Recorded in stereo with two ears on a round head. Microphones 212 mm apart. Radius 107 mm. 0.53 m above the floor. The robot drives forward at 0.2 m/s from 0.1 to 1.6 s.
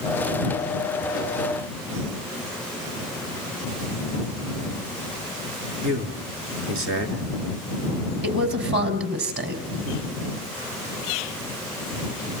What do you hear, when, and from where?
5.8 s a man speaking: 65° right (ahead or behind), 5.5 m
8.2 s a woman speaking: 50° right (ahead or behind), 4.5 m